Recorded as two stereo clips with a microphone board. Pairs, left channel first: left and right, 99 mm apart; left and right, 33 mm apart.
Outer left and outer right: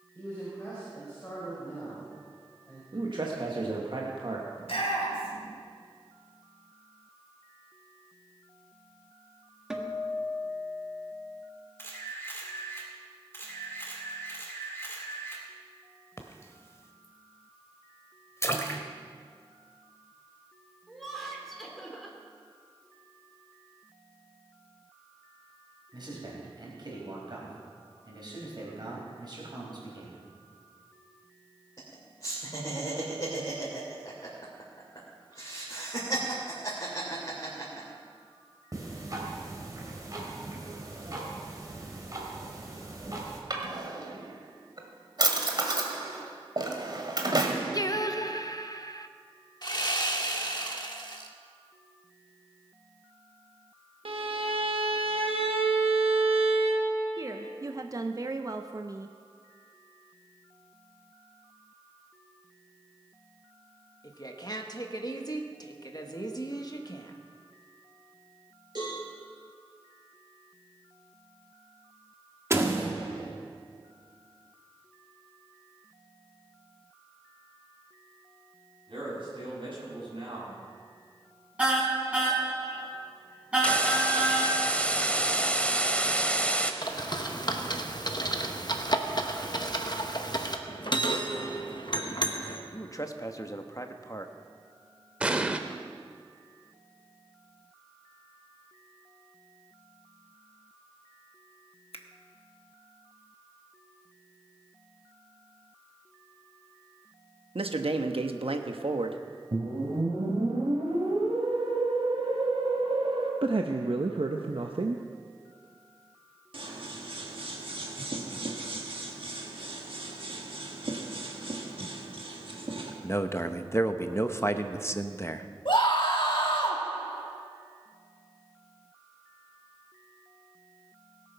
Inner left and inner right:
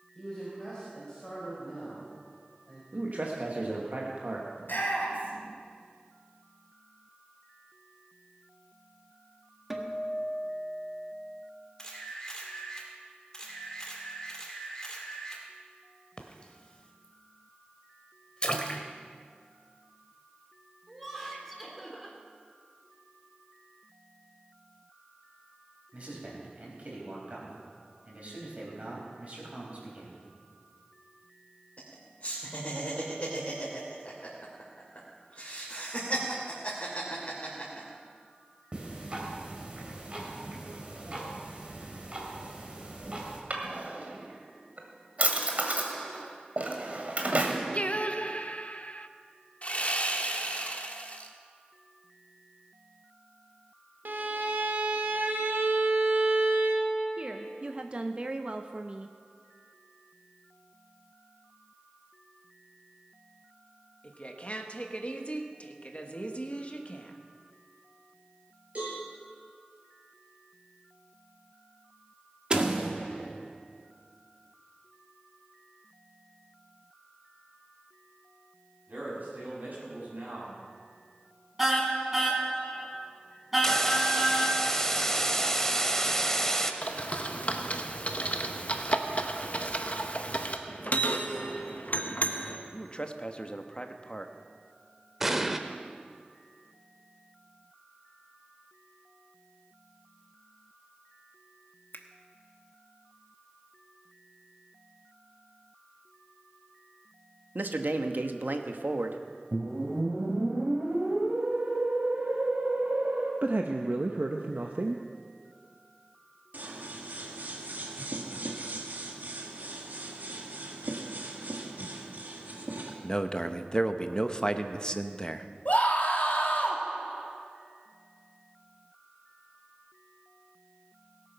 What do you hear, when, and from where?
0.1 s a man speaking: 15° left (ahead or behind), 4 m
2.9 s a man speaking: 50° right (ahead or behind), 1.3 m
4.6 s a shout: 80° left, 3.5 m
9.7 s a guitar: 10° right (ahead or behind), 1.4 m
11.8 s a camera shutter: 20° left (ahead or behind), 2.5 m
16.2 s a splash: 30° left (ahead or behind), 1.1 m
20.9 s laughter: centre (ahead or behind), 3 m
25.9 s a man speaking: 45° right (ahead or behind), 4.5 m
31.8 s laughter: 45° left (ahead or behind), 2.5 m
38.7 s ticking: 35° right (ahead or behind), 2.5 m
43.5 s a drawer: 45° right (ahead or behind), 1.7 m
47.7 s singing: 40° left (ahead or behind), 0.5 m
49.6 s sawing: 45° left (ahead or behind), 1.2 m
54.0 s a violin: 70° right (ahead or behind), 1.1 m
57.2 s a woman speaking: 35° right (ahead or behind), 0.6 m
64.0 s a woman speaking: 40° left (ahead or behind), 1.2 m
68.8 s a cowbell: 45° right (ahead or behind), 6 m
72.5 s a door slam: 30° right (ahead or behind), 1.7 m
78.9 s a man speaking: 55° right (ahead or behind), 7 m
81.6 s a car horn: 10° right (ahead or behind), 3.5 m
83.6 s a hiss: 15° left (ahead or behind), 0.7 m
86.8 s a bird: 45° left (ahead or behind), 0.9 m
90.7 s a bell: 50° left (ahead or behind), 1.0 m
92.7 s a man speaking: 35° left (ahead or behind), 0.9 m
95.2 s an explosion: 10° right (ahead or behind), 0.7 m
101.9 s a finger snap: 85° left, 0.9 m
107.5 s a man speaking: 70° right (ahead or behind), 1.0 m
109.5 s a whoosh: 70° right (ahead or behind), 1.7 m
113.4 s a woman speaking: 65° right (ahead or behind), 0.7 m
116.5 s scissors: 65° right (ahead or behind), 1.6 m
123.0 s a man speaking: 25° left (ahead or behind), 0.7 m
125.7 s a scream: 55° left (ahead or behind), 2 m